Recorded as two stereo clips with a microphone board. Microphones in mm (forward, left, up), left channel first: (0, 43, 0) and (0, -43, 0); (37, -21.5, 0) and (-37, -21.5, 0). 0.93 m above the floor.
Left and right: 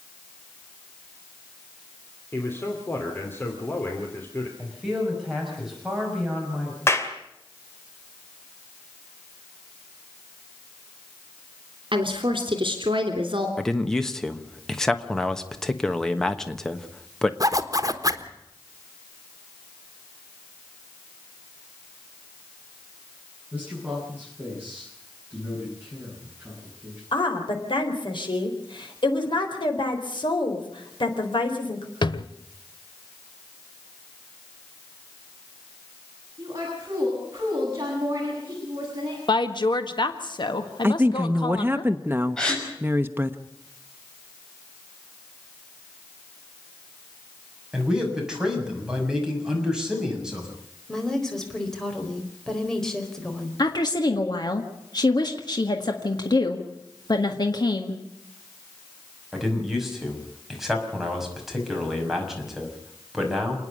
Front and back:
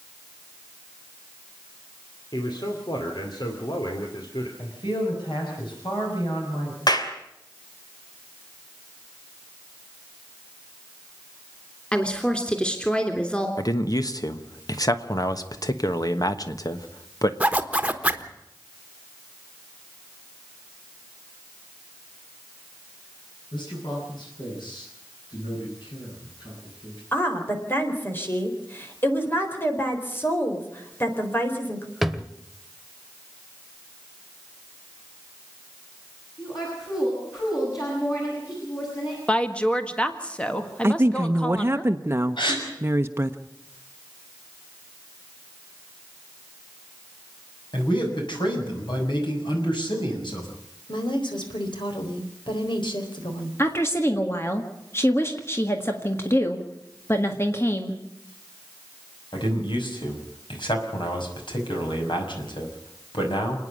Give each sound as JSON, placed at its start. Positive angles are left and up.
{"t": 2.3, "sound": "a man speaking", "azimuth_deg": 25, "distance_m": 3.0}
{"t": 4.6, "sound": "a man speaking", "azimuth_deg": -5, "distance_m": 6.5}
{"t": 6.9, "sound": "a clap", "azimuth_deg": 30, "distance_m": 2.5}
{"t": 11.9, "sound": "a woman speaking", "azimuth_deg": -75, "distance_m": 3.0}
{"t": 13.6, "sound": "a man speaking", "azimuth_deg": 5, "distance_m": 1.3}
{"t": 17.4, "sound": "a zipper", "azimuth_deg": -115, "distance_m": 1.3}
{"t": 23.5, "sound": "a man speaking", "azimuth_deg": -20, "distance_m": 9.0}
{"t": 27.1, "sound": "a woman speaking", "azimuth_deg": 65, "distance_m": 4.5}
{"t": 32.0, "sound": "a drawer", "azimuth_deg": 95, "distance_m": 1.0}
{"t": 36.4, "sound": "a woman speaking", "azimuth_deg": -35, "distance_m": 7.5}
{"t": 39.3, "sound": "a woman speaking", "azimuth_deg": 75, "distance_m": 1.7}
{"t": 40.8, "sound": "a woman speaking", "azimuth_deg": -140, "distance_m": 0.7}
{"t": 42.4, "sound": "a gasp", "azimuth_deg": 10, "distance_m": 5.5}
{"t": 47.7, "sound": "a man speaking", "azimuth_deg": -5, "distance_m": 7.0}
{"t": 50.9, "sound": "a woman speaking", "azimuth_deg": 5, "distance_m": 4.5}
{"t": 53.6, "sound": "a woman speaking", "azimuth_deg": 55, "distance_m": 1.7}
{"t": 59.3, "sound": "a man speaking", "azimuth_deg": -5, "distance_m": 5.5}